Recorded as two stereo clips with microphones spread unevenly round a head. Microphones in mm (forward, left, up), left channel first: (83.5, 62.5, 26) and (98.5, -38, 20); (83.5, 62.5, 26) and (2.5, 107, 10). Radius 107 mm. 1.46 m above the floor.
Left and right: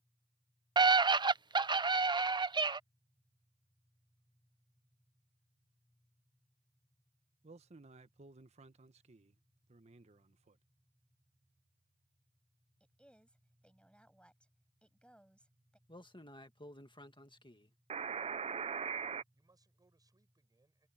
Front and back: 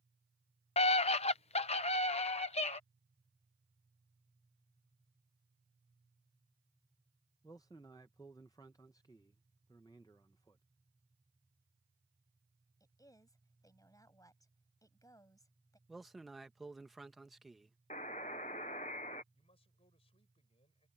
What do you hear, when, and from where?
0.8 s a scream: 40° right
7.4 s a man speaking: 105° right
12.8 s a woman speaking: 20° left
15.9 s a man speaking: 60° left
17.9 s a buzzer: 70° right
19.3 s a man speaking: 30° right